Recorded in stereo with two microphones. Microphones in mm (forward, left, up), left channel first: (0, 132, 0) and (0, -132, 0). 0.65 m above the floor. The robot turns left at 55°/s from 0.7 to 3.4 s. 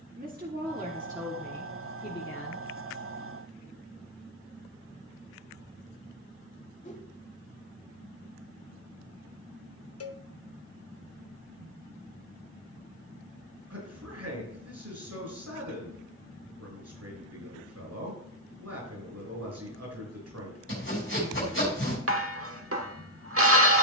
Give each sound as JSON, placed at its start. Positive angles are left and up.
{"t": 0.2, "sound": "a woman speaking", "azimuth_deg": -145, "distance_m": 1.4}
{"t": 6.8, "sound": "a whoosh", "side_deg": 25, "distance_m": 1.1}
{"t": 10.0, "sound": "a cowbell", "side_deg": 60, "distance_m": 0.6}
{"t": 13.7, "sound": "a man speaking", "side_deg": -70, "distance_m": 5.5}
{"t": 20.7, "sound": "sawing", "side_deg": 45, "distance_m": 4.5}
{"t": 22.1, "sound": "dishes clattering", "side_deg": -55, "distance_m": 1.1}